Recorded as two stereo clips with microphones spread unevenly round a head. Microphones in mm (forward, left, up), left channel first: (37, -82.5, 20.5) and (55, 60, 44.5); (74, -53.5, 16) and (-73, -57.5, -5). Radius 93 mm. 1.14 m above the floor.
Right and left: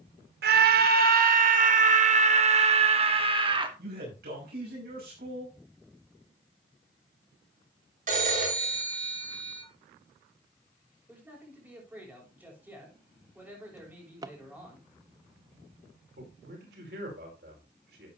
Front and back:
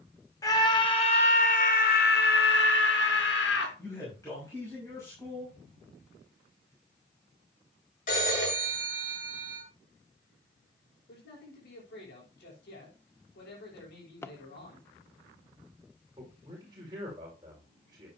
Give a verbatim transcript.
You had donkeys in your school? There's nothing to be afraid of just yet, whatever there may be later on. Well, where did you hear about them? She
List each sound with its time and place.
0.4 s a scream: 75° left, 1.7 m; by 3.7 s 25° left, 2.5 m
3.8 s a man speaking: 75° left, 6 m
8.1 s a phone ringing: 55° left, 9.5 m
11.1 s a man speaking: 5° left, 6.5 m
13.8 s a drawer: 55° left, 0.5 m
16.2 s a man speaking: 110° left, 5 m